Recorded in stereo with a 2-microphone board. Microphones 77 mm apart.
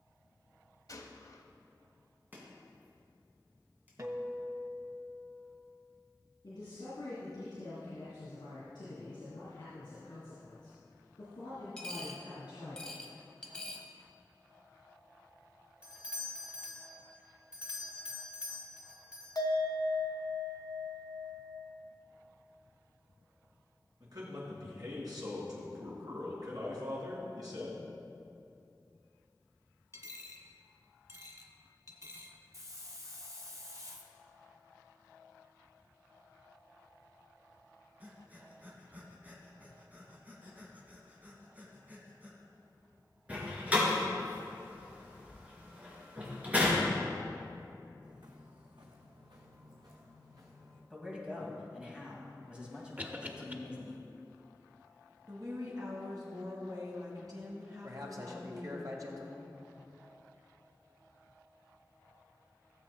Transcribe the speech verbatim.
In discovering the detailed connections of our activities and what happens in consequence, the thought implied have a chart. I couldn't let them behave so to a poor girl, could I, Father? He said. Where to go and how was as much of a puzzle to me as me. The weary hours wore away like dim half. Perhaps I should be purified, gentlemen.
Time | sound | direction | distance
0.9 | a gunshot | 50° left (ahead or behind) | 1.0 m
2.3 | chopping | 25° right (ahead or behind) | 3 m
4.0 | a guitar | 50° right (ahead or behind) | 1.2 m
6.4 | a man speaking | 70° left (ahead or behind) | 3 m
11.8 | a dropped coin | 10° left (ahead or behind) | 1.2 m
15.8 | a doorbell | 15° right (ahead or behind) | 2 m
19.4 | a bell | 60° left (ahead or behind) | 1.3 m
24.0 | a man speaking | 55° right (ahead or behind) | 4 m
29.9 | a dropped coin | 45° right (ahead or behind) | 1.3 m
32.5 | a hiss | 45° right (ahead or behind) | 1.2 m
38.0 | breathing | 20° right (ahead or behind) | 1.6 m
43.3 | a door slam | 20° right (ahead or behind) | 3.5 m
48.0 | footsteps | 65° right (ahead or behind) | 1.4 m
50.9 | a man speaking | 10° right (ahead or behind) | 2.5 m
53.0 | a cough | 20° right (ahead or behind) | 0.9 m
55.3 | a woman speaking | 55° right (ahead or behind) | 3.5 m
57.8 | a man speaking | 50° right (ahead or behind) | 1.8 m